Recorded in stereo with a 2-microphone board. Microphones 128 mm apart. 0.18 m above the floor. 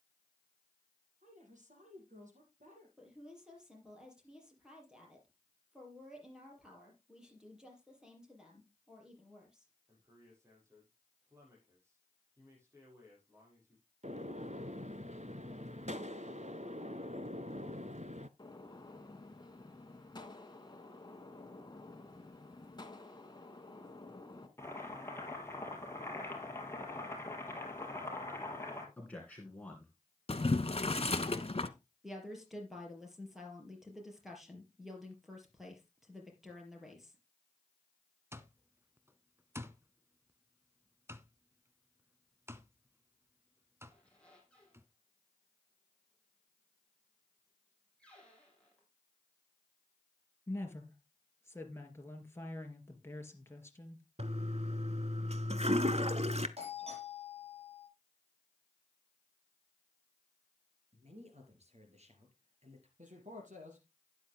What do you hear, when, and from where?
1.2 s a woman speaking: 75° right (ahead or behind), 7.5 m
3.0 s a woman speaking: 5° right (ahead or behind), 5 m
9.9 s a man speaking: 20° right (ahead or behind), 7.5 m
14.0 s a gunshot: 70° right (ahead or behind), 0.6 m
18.4 s a gunshot: 35° left (ahead or behind), 1.5 m
24.6 s boiling: 20° left (ahead or behind), 3 m
29.0 s a man speaking: 10° left (ahead or behind), 2.5 m
30.3 s boiling: 50° left (ahead or behind), 0.9 m
32.0 s a woman speaking: 5° right (ahead or behind), 4.5 m
38.3 s an alarm clock: 20° right (ahead or behind), 0.8 m
43.9 s a squeak: 10° left (ahead or behind), 4.5 m
50.5 s a woman speaking: 20° left (ahead or behind), 3 m
54.2 s a toilet flushing: 55° right (ahead or behind), 0.8 m
56.6 s a doorbell: 55° right (ahead or behind), 5.5 m
60.9 s a man speaking: 60° right (ahead or behind), 4 m
63.0 s a man speaking: 75° right (ahead or behind), 4.5 m